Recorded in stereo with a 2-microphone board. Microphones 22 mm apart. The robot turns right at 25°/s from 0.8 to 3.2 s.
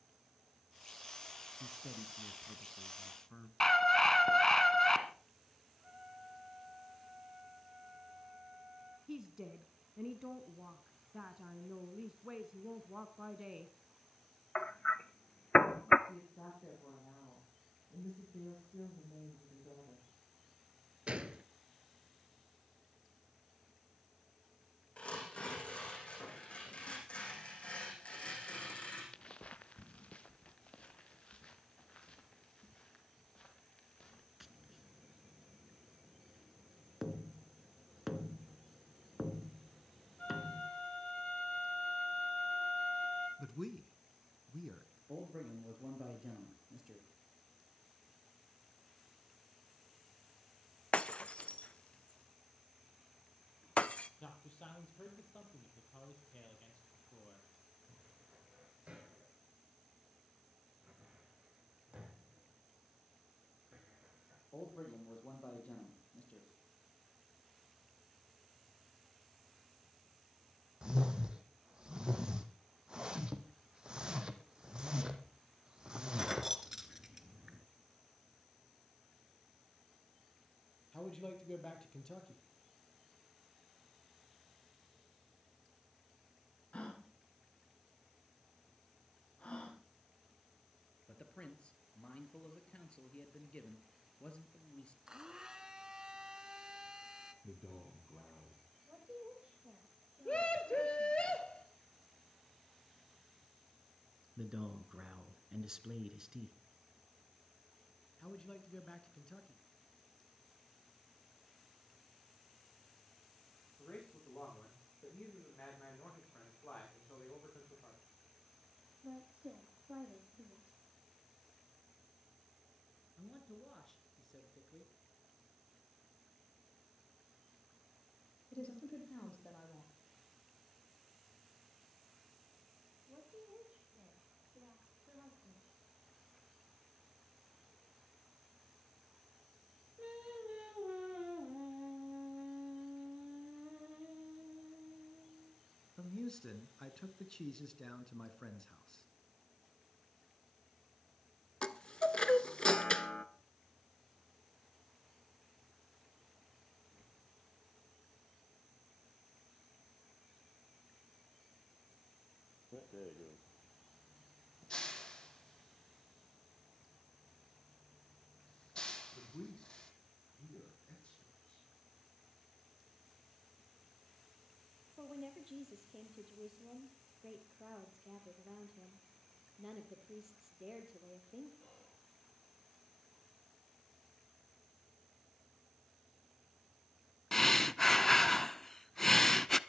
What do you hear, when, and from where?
1.6 s a man speaking: 15° left (ahead or behind), 1.2 m; by 3.5 s 25° left (ahead or behind), 1.2 m
3.6 s a scream: 20° left (ahead or behind), 1.6 m
5.8 s a trumpet: 65° right (ahead or behind), 8.5 m
9.1 s a woman speaking: 25° right (ahead or behind), 1.2 m
14.6 s hammering: 50° left (ahead or behind), 0.7 m
16.1 s a woman speaking: 60° left (ahead or behind), 8 m
21.1 s a gunshot: 60° right (ahead or behind), 1.0 m
25.0 s tearing paper: 75° left (ahead or behind), 9 m
29.1 s footsteps: 40° left (ahead or behind), 0.9 m; by 34.3 s 50° left (ahead or behind), 7 m
34.4 s tapping: 10° right (ahead or behind), 1.3 m
40.2 s a flute: 70° left (ahead or behind), 4.5 m
43.4 s a man speaking: centre (ahead or behind), 1.1 m
45.1 s a man speaking: 25° right (ahead or behind), 3.5 m
50.9 s breaking glass: 70° left (ahead or behind), 0.6 m
54.2 s a man speaking: 65° left (ahead or behind), 4.5 m
57.9 s a cupboard door: 70° right (ahead or behind), 5.5 m
64.5 s a man speaking: 75° left (ahead or behind), 6 m
70.8 s a whoosh: 40° right (ahead or behind), 2.0 m
76.2 s keys jangling: 15° right (ahead or behind), 1.8 m
80.9 s a man speaking: 25° left (ahead or behind), 4 m
86.7 s a gasp: 90° left, 10 m
91.1 s a man speaking: 60° left (ahead or behind), 2.5 m
95.1 s a blender: 35° right (ahead or behind), 1.4 m
97.4 s a man speaking: 30° left (ahead or behind), 4 m
98.8 s a woman speaking: 70° right (ahead or behind), 8.5 m
100.2 s a scream: 55° left (ahead or behind), 2 m
104.4 s a man speaking: 30° right (ahead or behind), 2 m
108.2 s a man speaking: 35° left (ahead or behind), 2.0 m
113.8 s a man speaking: 85° left, 10 m
119.0 s a woman speaking: 70° right (ahead or behind), 9 m
123.2 s a man speaking: 10° left (ahead or behind), 2.5 m
128.5 s a woman speaking: 75° left (ahead or behind), 5 m
133.1 s a woman speaking: 75° right (ahead or behind), 7 m
140.0 s singing: 85° right, 8 m
146.0 s a man speaking: 25° left (ahead or behind), 1.6 m
151.6 s a chime: 45° left (ahead or behind), 0.9 m
156.8 s tearing paper: 75° right (ahead or behind), 9 m
162.7 s a rattle: 35° left (ahead or behind), 2 m
169.1 s a man speaking: 65° left (ahead or behind), 8 m
175.0 s a woman speaking: 20° right (ahead or behind), 3.5 m
181.6 s whispering: 45° left (ahead or behind), 3 m
187.3 s breathing: 20° left (ahead or behind), 0.5 m